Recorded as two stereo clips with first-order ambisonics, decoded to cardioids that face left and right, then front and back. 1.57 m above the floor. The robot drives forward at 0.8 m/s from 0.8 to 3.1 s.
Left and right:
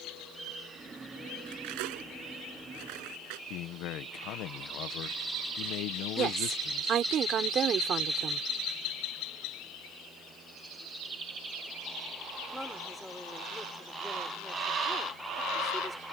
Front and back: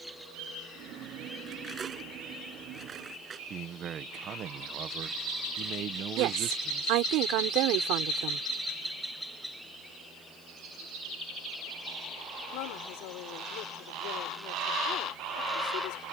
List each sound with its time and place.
1.5 s cutlery clinking: 105° right; by 3.4 s 110° right
3.5 s a man speaking: 125° left
6.2 s a woman speaking: 150° right
12.5 s a woman speaking: 5° left